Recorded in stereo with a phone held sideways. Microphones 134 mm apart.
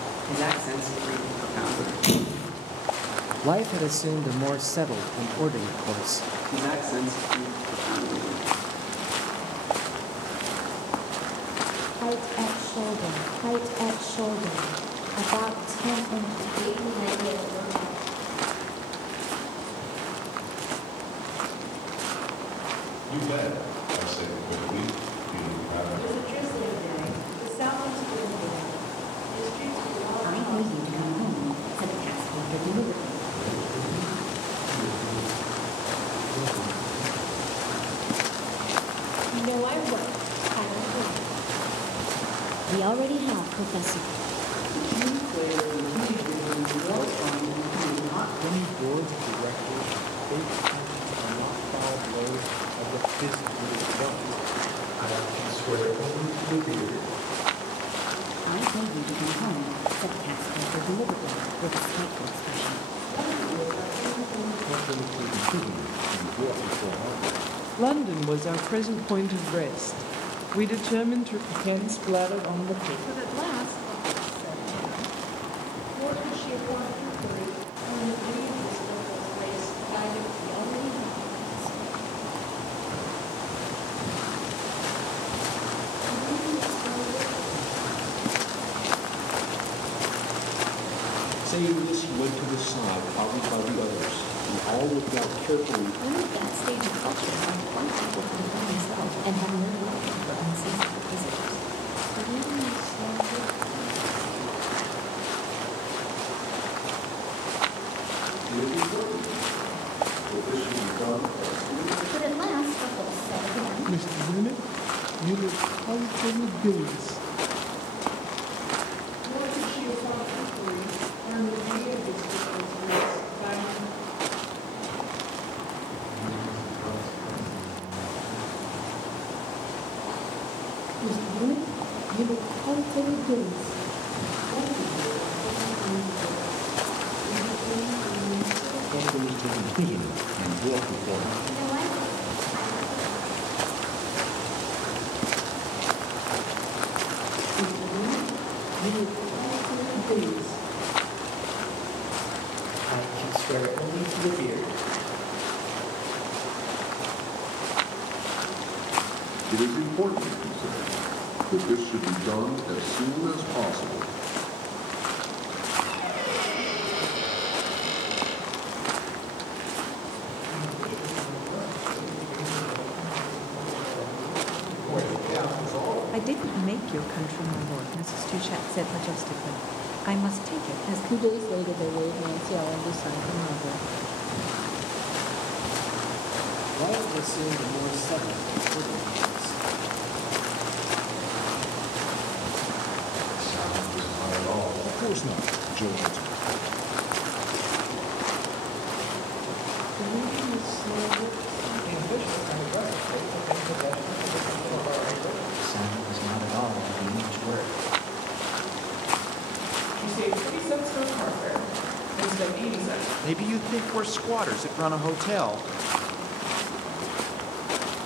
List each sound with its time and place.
0.3 s a man speaking: 10° right (ahead or behind), 2 m; by 1.9 s centre (ahead or behind), 1.1 m
2.0 s a camera shutter: 50° left (ahead or behind), 0.7 m
3.4 s a man speaking: 25° right (ahead or behind), 0.5 m
6.5 s a man speaking: 20° right (ahead or behind), 2.0 m
12.0 s a woman speaking: 20° left (ahead or behind), 0.7 m
13.4 s a woman speaking: centre (ahead or behind), 1.2 m
16.4 s a woman speaking: 35° left (ahead or behind), 3.5 m
23.1 s a man speaking: 60° left (ahead or behind), 3 m
26.0 s a woman speaking: 65° left (ahead or behind), 3 m
30.2 s a woman speaking: 85° right, 1.5 m
33.3 s a man speaking: 25° left (ahead or behind), 3.5 m
39.3 s a woman speaking: 55° left (ahead or behind), 1.7 m
42.7 s a woman speaking: 50° right (ahead or behind), 0.6 m
44.7 s a woman speaking: 35° left (ahead or behind), 2.5 m
48.4 s a man speaking: 75° right (ahead or behind), 0.6 m
55.0 s a man speaking: 30° right (ahead or behind), 3.5 m
58.5 s a woman speaking: 60° left (ahead or behind), 0.8 m
63.1 s a woman speaking: 20° left (ahead or behind), 4.5 m
64.7 s a man speaking: 80° right, 0.8 m
67.8 s a woman speaking: 5° left (ahead or behind), 0.5 m
71.5 s a woman speaking: 50° right (ahead or behind), 0.9 m
73.1 s a woman speaking: 10° left (ahead or behind), 1.4 m
76.0 s a woman speaking: 60° left (ahead or behind), 2.5 m
80.3 s a woman speaking: 70° left (ahead or behind), 1.5 m
86.1 s a woman speaking: centre (ahead or behind), 5.5 m
91.5 s a man speaking: 65° left (ahead or behind), 1.2 m
96.0 s a woman speaking: 40° right (ahead or behind), 1.2 m
102.2 s a woman speaking: 20° left (ahead or behind), 1.3 m
108.5 s a man speaking: 50° left (ahead or behind), 5.5 m
112.1 s a woman speaking: 10° right (ahead or behind), 1.6 m
113.9 s a man speaking: centre (ahead or behind), 0.9 m
119.3 s a woman speaking: 80° left, 2.5 m
122.9 s breathing: 40° left (ahead or behind), 4.5 m
126.1 s a man speaking: 45° left (ahead or behind), 6.5 m
131.0 s a man speaking: 35° right (ahead or behind), 1.4 m
134.5 s a woman speaking: 50° left (ahead or behind), 3 m
138.9 s a man speaking: 60° right (ahead or behind), 1.1 m
141.4 s a woman speaking: 15° right (ahead or behind), 5 m
147.6 s a man speaking: 75° left (ahead or behind), 3 m
152.9 s a man speaking: 70° left (ahead or behind), 1.6 m
159.5 s a man speaking: 30° right (ahead or behind), 1.6 m
165.8 s a squeak: 80° left, 2.5 m
170.5 s a man speaking: 80° left, 3.5 m
174.7 s a man speaking: 25° left (ahead or behind), 3.5 m
176.1 s a woman speaking: 5° left (ahead or behind), 0.7 m
181.1 s a woman speaking: 30° left (ahead or behind), 0.5 m
186.8 s a man speaking: 65° left (ahead or behind), 1.6 m
193.3 s a man speaking: 10° left (ahead or behind), 5.5 m
194.8 s a man speaking: 60° left (ahead or behind), 0.7 m
200.0 s a woman speaking: 70° right (ahead or behind), 1.9 m
201.9 s a man speaking: 65° left (ahead or behind), 1.8 m
205.6 s a man speaking: 40° right (ahead or behind), 1.9 m
210.0 s a woman speaking: 10° left (ahead or behind), 3 m
213.2 s a man speaking: centre (ahead or behind), 0.7 m